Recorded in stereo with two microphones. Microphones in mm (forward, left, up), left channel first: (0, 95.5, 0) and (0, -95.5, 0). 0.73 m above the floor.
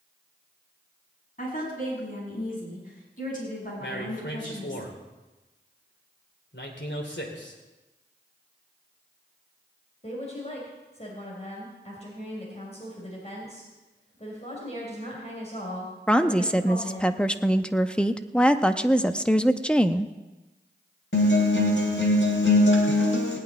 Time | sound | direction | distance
1.4 | a woman speaking | 45° left (ahead or behind) | 6 m
3.8 | a man speaking | 75° left (ahead or behind) | 3 m
10.0 | a woman speaking | 35° left (ahead or behind) | 3 m
16.1 | a woman speaking | 5° left (ahead or behind) | 0.6 m
21.1 | a guitar | 85° left | 3 m